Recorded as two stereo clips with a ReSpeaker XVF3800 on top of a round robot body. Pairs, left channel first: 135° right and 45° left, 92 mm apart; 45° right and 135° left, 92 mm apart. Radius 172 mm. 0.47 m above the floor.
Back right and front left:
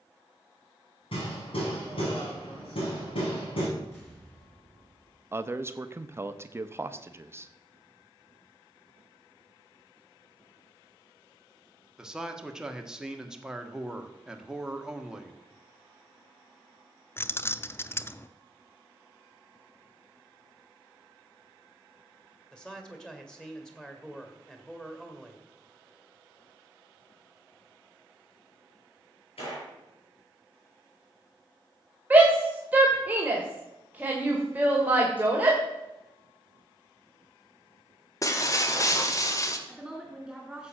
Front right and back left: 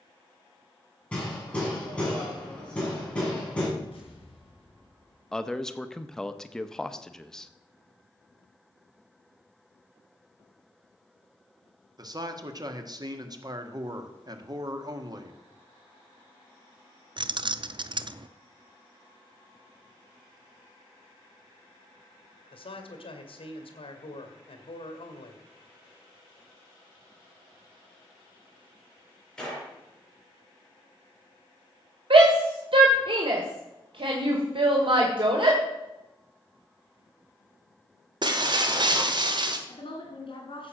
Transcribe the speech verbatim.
Others were compelled to give hostages. The sights which I had seen inspired horror, and horror only. The sights which I had seen inspired horror, and horror only. Mister Penis, can you fill my donut? At the moment when we gather our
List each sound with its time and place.
1.1 s hammering: 125° right, 5.5 m
3.9 s an explosion: 70° right, 5 m
5.3 s a man speaking: 30° left, 1.0 m
12.0 s a man speaking: 125° left, 1.8 m
17.2 s keys jangling: 165° left, 0.6 m
22.5 s a man speaking: 50° right, 2.5 m
29.4 s a gunshot: 125° right, 7 m
32.1 s a shout: 115° left, 2 m
38.2 s breaking glass: 170° left, 1.7 m
39.7 s a woman speaking: 40° right, 2.5 m